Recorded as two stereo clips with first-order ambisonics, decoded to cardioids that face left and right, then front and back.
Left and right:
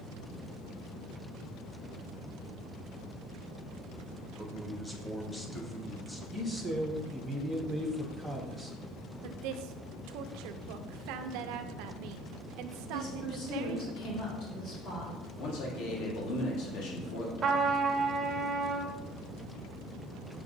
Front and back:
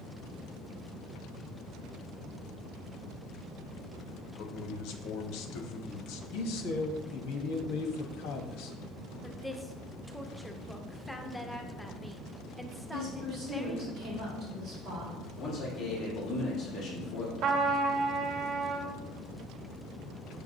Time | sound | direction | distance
4.4 | a man speaking | 5° left | 0.7 m
6.3 | a man speaking | 15° left | 1.0 m
9.2 | a woman speaking | 90° right | 0.5 m
12.9 | a woman speaking | 130° left | 2.5 m
15.4 | a man speaking | 60° left | 1.4 m
17.4 | a trumpet | 155° right | 0.9 m